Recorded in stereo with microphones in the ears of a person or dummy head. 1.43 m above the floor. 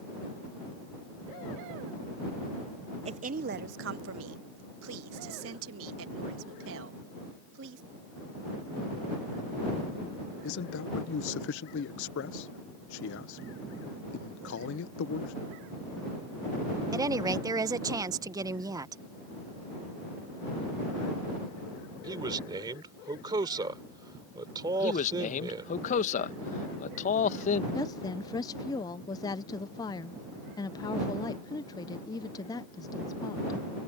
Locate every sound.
3.0 s a woman speaking: 30° right (ahead or behind); by 7.8 s 70° right (ahead or behind)
10.4 s a man speaking: 65° left (ahead or behind)
16.9 s a woman speaking: 20° right (ahead or behind)
22.0 s a man speaking: 20° right (ahead or behind)
24.8 s a man speaking: 40° left (ahead or behind)
27.8 s a woman speaking: 25° left (ahead or behind)